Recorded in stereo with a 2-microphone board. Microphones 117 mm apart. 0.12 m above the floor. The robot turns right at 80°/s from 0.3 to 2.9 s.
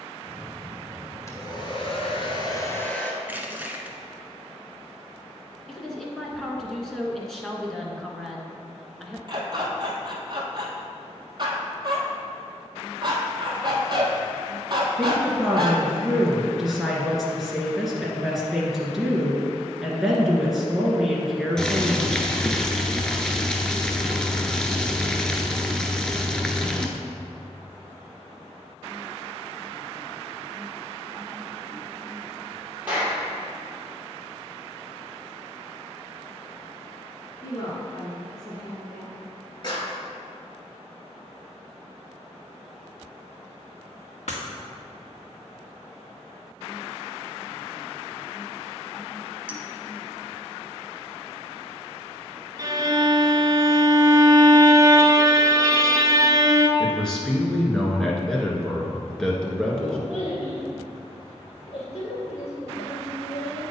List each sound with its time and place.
1.3 s a hair dryer: 35° left, 1.0 m; by 3.1 s 165° left, 1.0 m
3.2 s crushing: 15° right (ahead or behind), 0.7 m
5.7 s a woman speaking: 5° left (ahead or behind), 1.1 m
9.3 s a dog barking: 40° right (ahead or behind), 1.4 m
15.0 s a woman speaking: centre (ahead or behind), 1.8 m
21.6 s boiling: 5° left (ahead or behind), 0.7 m
32.9 s a clap: 10° right (ahead or behind), 2.5 m
37.4 s a woman speaking: 35° left (ahead or behind), 1.8 m
39.6 s a clap: 40° left (ahead or behind), 1.6 m
44.3 s breaking glass: 80° left, 2 m
49.5 s a clink: 10° right (ahead or behind), 0.7 m
52.6 s a violin: 35° right (ahead or behind), 0.5 m
56.8 s a man speaking: 5° left (ahead or behind), 1.4 m
60.1 s a child speaking: 60° left (ahead or behind), 2.5 m